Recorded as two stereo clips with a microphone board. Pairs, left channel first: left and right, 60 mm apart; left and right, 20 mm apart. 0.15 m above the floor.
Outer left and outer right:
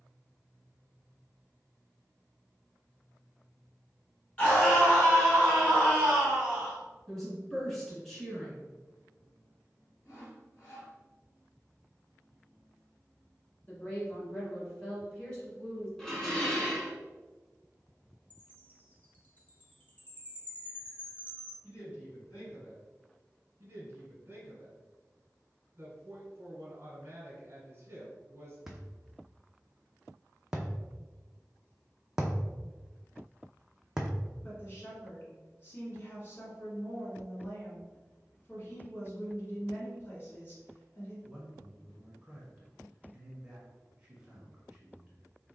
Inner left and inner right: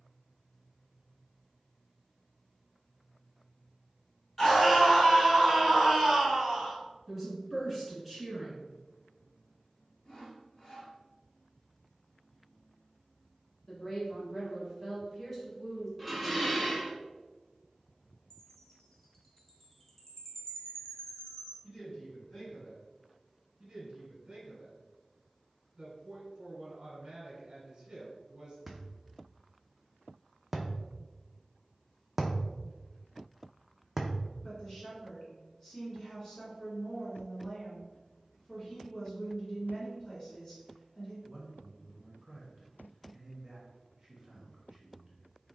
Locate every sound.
4.4 s a scream: 25° left (ahead or behind), 1.9 m; by 6.8 s centre (ahead or behind), 1.6 m
7.1 s a woman speaking: 10° left (ahead or behind), 1.9 m
10.1 s sawing: 35° left (ahead or behind), 1.5 m
13.7 s a woman speaking: 20° left (ahead or behind), 1.6 m
16.0 s dishes clattering: 10° left (ahead or behind), 1.0 m
18.3 s a chime: 25° left (ahead or behind), 0.8 m
21.6 s a woman speaking: 40° left (ahead or behind), 1.8 m
23.6 s a woman speaking: 40° right (ahead or behind), 1.4 m
28.7 s a thud: 10° right (ahead or behind), 0.5 m
34.4 s a woman speaking: 35° left (ahead or behind), 1.7 m
41.2 s a man speaking: 10° right (ahead or behind), 1.2 m